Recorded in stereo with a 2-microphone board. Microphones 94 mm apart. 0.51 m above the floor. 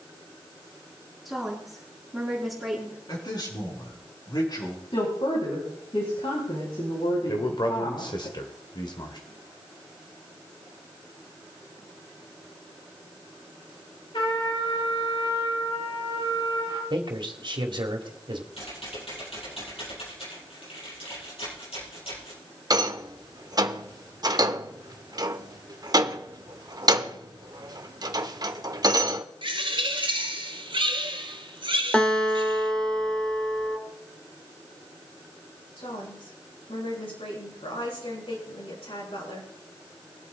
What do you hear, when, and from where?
1.2 s a woman speaking: centre (ahead or behind), 4.5 m
3.1 s a man speaking: 50° left (ahead or behind), 5 m
4.9 s a woman speaking: 75° left (ahead or behind), 4.5 m
7.3 s a man speaking: 55° left (ahead or behind), 1.7 m
14.1 s a trumpet: 65° left (ahead or behind), 6 m
16.9 s a man speaking: 55° right (ahead or behind), 2.0 m
18.5 s typing on a keyboard: 90° left, 5.5 m
22.7 s a rattle: 45° right (ahead or behind), 0.7 m
29.4 s a bird: 60° right (ahead or behind), 0.9 m
31.9 s a guitar: 10° left (ahead or behind), 2 m
35.8 s a woman speaking: 75° left (ahead or behind), 6 m